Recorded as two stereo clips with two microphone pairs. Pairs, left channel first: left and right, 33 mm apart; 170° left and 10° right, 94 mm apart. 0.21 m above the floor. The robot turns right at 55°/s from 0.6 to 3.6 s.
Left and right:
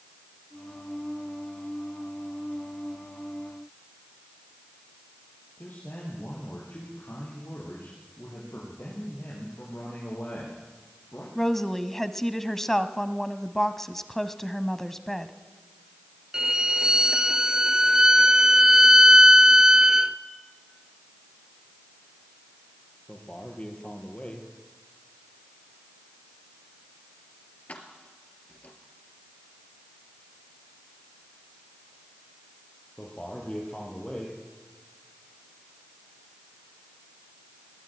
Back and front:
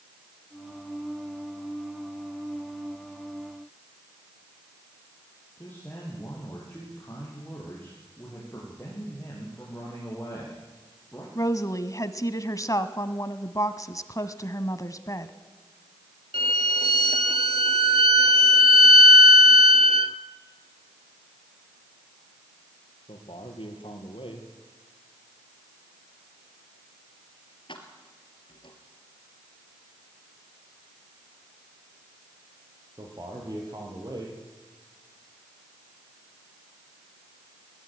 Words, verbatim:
Just add one or two kind words would have prevented him from running away. Rosalie had seated herself on one of the boxes close to her mother's bed. So far, we have found a way. So far, we have found a way.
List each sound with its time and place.
5.6 s a man speaking: 95° left, 6.5 m
11.3 s a woman speaking: 170° left, 1.2 m
16.3 s a violin: 20° right, 0.7 m
23.1 s a man speaking: 150° left, 4 m
27.7 s keys jangling: 140° left, 2.5 m
33.0 s a man speaking: 35° left, 6 m